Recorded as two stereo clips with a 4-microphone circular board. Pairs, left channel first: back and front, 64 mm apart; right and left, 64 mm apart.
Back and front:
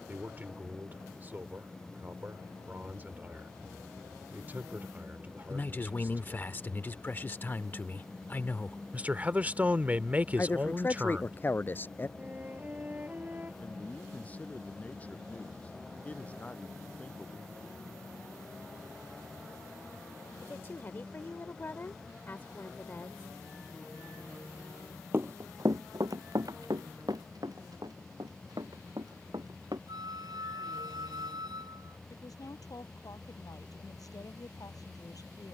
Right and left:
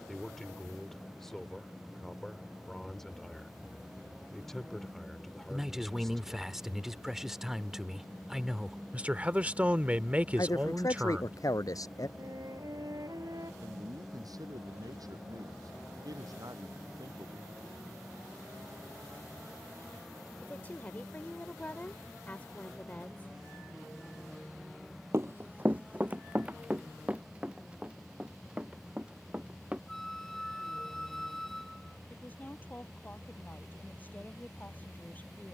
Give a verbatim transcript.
They worked in gold, silver, copper, bronze, and iron. They tempered iron to the heart. Night is waning fast, and it is precious time to me. I know. Mister Heatherstone may make his Either own from treachery turn. or cowardice. Eh? When you consider the nature of youth, it is not even thinkable. Is it too heavy for you, little brother? Asked one of the beds. It was now twelve o'clock at night, and instead of the passengers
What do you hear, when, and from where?
0.1 s a man speaking: 10° right
5.5 s a man speaking: 170° left
8.9 s a man speaking: 40° left
10.4 s a man speaking: 120° right
12.2 s a flute: 65° left
13.6 s a man speaking: 115° left
20.4 s a woman speaking: 140° right
25.1 s running footsteps: 50° left; by 29.8 s 15° left
29.9 s a flute: 5° right
32.1 s a woman speaking: 155° right